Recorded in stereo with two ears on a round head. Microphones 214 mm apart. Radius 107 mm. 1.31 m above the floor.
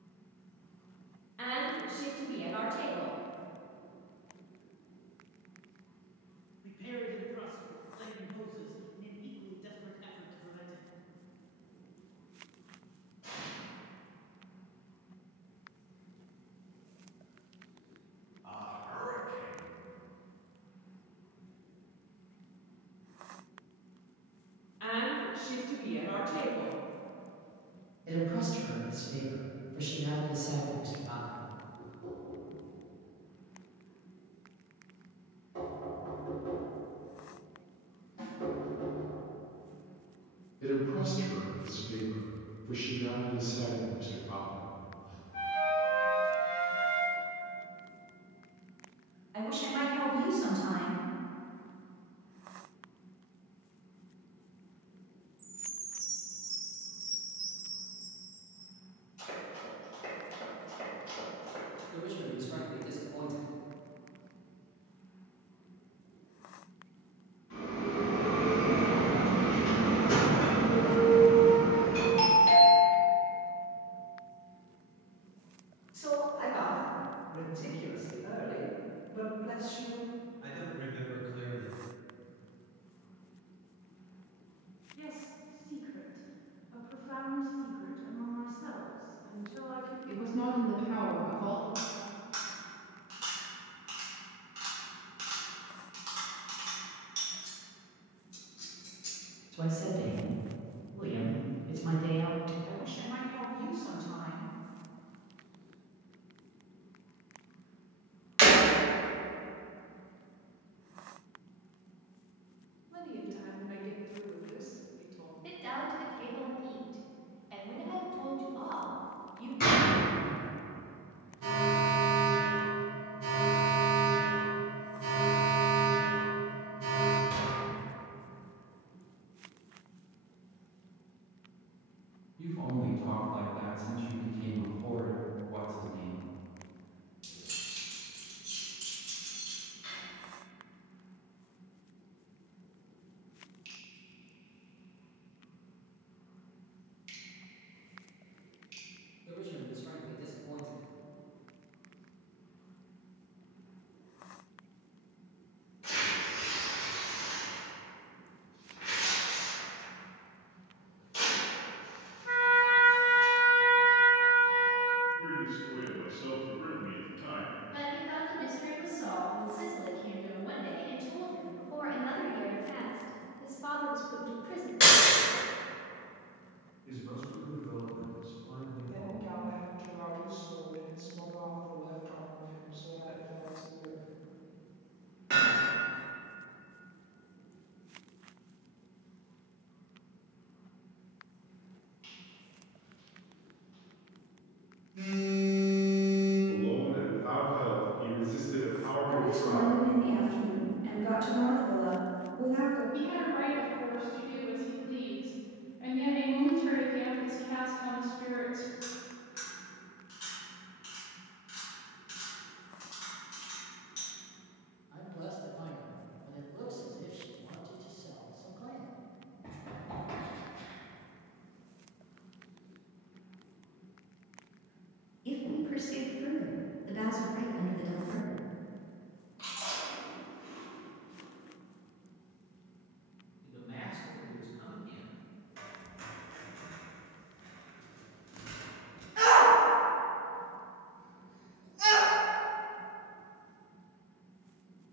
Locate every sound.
1.4 s a woman speaking: 10° left (ahead or behind), 0.7 m
6.6 s a man speaking: 55° left (ahead or behind), 0.9 m
13.2 s an explosion: 30° left (ahead or behind), 1.8 m
18.4 s a man speaking: 15° right (ahead or behind), 1.2 m
24.8 s a woman speaking: 65° left (ahead or behind), 1.2 m
28.1 s a man speaking: 40° right (ahead or behind), 1.2 m
31.8 s knocking: 75° right (ahead or behind), 1.0 m
38.2 s a snare drum: 35° left (ahead or behind), 2.0 m
40.6 s a man speaking: 55° left (ahead or behind), 1.2 m
45.3 s a flute: 50° left (ahead or behind), 1.7 m
49.3 s a woman speaking: 45° right (ahead or behind), 1.1 m
55.4 s a chime: 25° right (ahead or behind), 0.6 m
59.2 s running footsteps: 35° left (ahead or behind), 1.5 m; by 61.8 s 20° right (ahead or behind), 1.7 m
61.9 s a man speaking: 60° right (ahead or behind), 0.8 m
67.5 s a bell: 55° left (ahead or behind), 1.2 m
72.2 s a doorbell: 25° left (ahead or behind), 0.6 m
75.9 s a man speaking: 65° left (ahead or behind), 1.6 m
80.4 s a man speaking: 25° right (ahead or behind), 1.1 m
85.0 s a woman speaking: 65° left (ahead or behind), 1.9 m
90.1 s a woman speaking: 65° left (ahead or behind), 1.1 m
91.8 s cutlery clinking: 65° right (ahead or behind), 1.2 m
97.4 s scissors: 65° left (ahead or behind), 0.7 m
99.5 s a man speaking: 75° right (ahead or behind), 1.2 m
102.7 s a woman speaking: 15° right (ahead or behind), 0.7 m
108.4 s breaking glass: 25° right (ahead or behind), 1.1 m
112.9 s a woman speaking: 40° right (ahead or behind), 0.7 m
115.4 s a woman speaking: 5° right (ahead or behind), 0.9 m
119.6 s a gunshot: 40° left (ahead or behind), 1.0 m
121.4 s an alarm: 60° right (ahead or behind), 0.6 m
127.3 s a gunshot: 45° right (ahead or behind), 1.2 m
132.4 s a man speaking: 25° right (ahead or behind), 1.2 m
137.2 s keys jangling: 60° right (ahead or behind), 1.6 m
139.8 s cutlery clinking: 60° left (ahead or behind), 1.0 m
143.7 s dripping: 80° right, 0.8 m
149.3 s a man speaking: 10° left (ahead or behind), 0.7 m
155.8 s tearing paper: 25° left (ahead or behind), 1.2 m
162.2 s a trumpet: 60° left (ahead or behind), 0.9 m
165.2 s a man speaking: 30° left (ahead or behind), 1.3 m
167.7 s a woman speaking: 45° left (ahead or behind), 1.2 m
171.6 s a woman speaking: 10° left (ahead or behind), 0.7 m
174.8 s breaking glass: 50° left (ahead or behind), 1.2 m
176.8 s a man speaking: 60° right (ahead or behind), 1.3 m
178.9 s a woman speaking: 50° right (ahead or behind), 1.3 m
185.3 s hammering: 45° right (ahead or behind), 1.0 m
192.0 s a squeak: 10° left (ahead or behind), 1.1 m
194.9 s a phone buzzing: 65° right (ahead or behind), 1.0 m
196.5 s a man speaking: 55° left (ahead or behind), 1.2 m
199.1 s a woman speaking: 75° right (ahead or behind), 1.6 m
202.9 s a woman speaking: 35° left (ahead or behind), 0.5 m
208.8 s cutlery clinking: 60° left (ahead or behind), 1.5 m
214.9 s a man speaking: 80° right, 0.9 m
219.4 s running footsteps: 10° left (ahead or behind), 1.5 m; by 220.8 s 30° left (ahead or behind), 1.5 m
225.2 s a woman speaking: 30° left (ahead or behind), 0.8 m
229.4 s chewing: 15° left (ahead or behind), 1.3 m
233.4 s a man speaking: 35° left (ahead or behind), 1.5 m
235.6 s a squeak: 55° right (ahead or behind), 0.5 m
239.2 s a shout: 35° right (ahead or behind), 0.5 m